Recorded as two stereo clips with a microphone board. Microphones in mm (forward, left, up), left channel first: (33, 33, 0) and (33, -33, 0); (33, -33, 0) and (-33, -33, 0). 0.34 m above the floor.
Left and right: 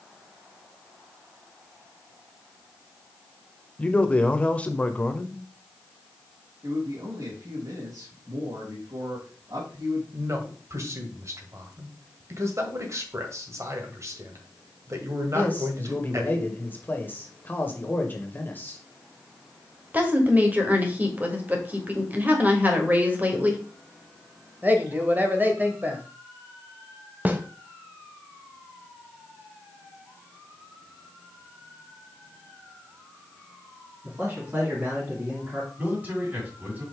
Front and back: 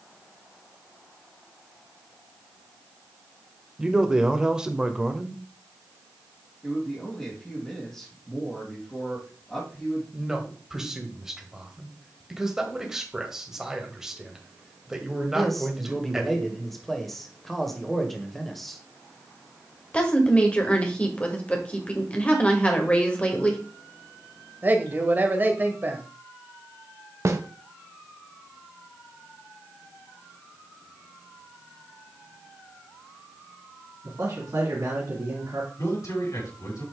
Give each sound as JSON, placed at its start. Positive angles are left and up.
{"t": 3.8, "sound": "a man speaking", "azimuth_deg": 120, "distance_m": 0.8}
{"t": 6.6, "sound": "a man speaking", "azimuth_deg": -80, "distance_m": 3.0}
{"t": 10.1, "sound": "a man speaking", "azimuth_deg": -100, "distance_m": 1.7}
{"t": 15.3, "sound": "a man speaking", "azimuth_deg": 85, "distance_m": 1.6}
{"t": 19.9, "sound": "a woman speaking", "azimuth_deg": -55, "distance_m": 1.5}
{"t": 24.6, "sound": "a man speaking", "azimuth_deg": -135, "distance_m": 1.1}
{"t": 27.2, "sound": "a snare drum", "azimuth_deg": -150, "distance_m": 0.9}
{"t": 34.0, "sound": "a man speaking", "azimuth_deg": -145, "distance_m": 3.0}
{"t": 35.8, "sound": "a man speaking", "azimuth_deg": -25, "distance_m": 5.5}